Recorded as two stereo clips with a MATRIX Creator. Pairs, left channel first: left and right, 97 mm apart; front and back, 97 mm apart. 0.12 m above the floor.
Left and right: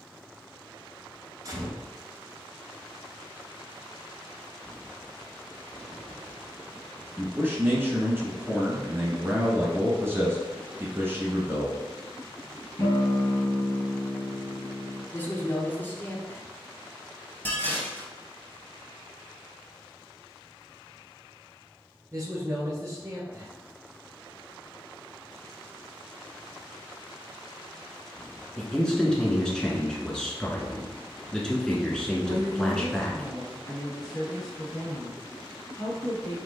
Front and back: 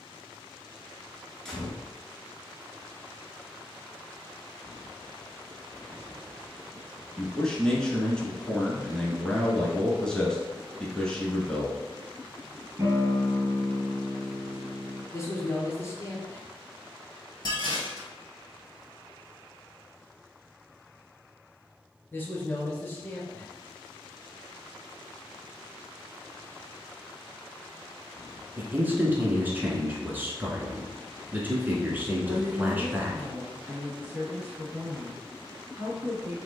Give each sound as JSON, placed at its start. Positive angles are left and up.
{"t": 1.4, "sound": "a gunshot", "azimuth_deg": -80, "distance_m": 1.1}
{"t": 7.2, "sound": "a man speaking", "azimuth_deg": -75, "distance_m": 1.3}
{"t": 12.8, "sound": "a guitar", "azimuth_deg": 120, "distance_m": 1.8}
{"t": 15.1, "sound": "a man speaking", "azimuth_deg": 35, "distance_m": 1.3}
{"t": 17.4, "sound": "dishes clattering", "azimuth_deg": 25, "distance_m": 1.4}
{"t": 22.1, "sound": "a man speaking", "azimuth_deg": -55, "distance_m": 1.6}
{"t": 28.6, "sound": "a man speaking", "azimuth_deg": 160, "distance_m": 1.0}
{"t": 32.2, "sound": "a woman speaking", "azimuth_deg": 115, "distance_m": 1.9}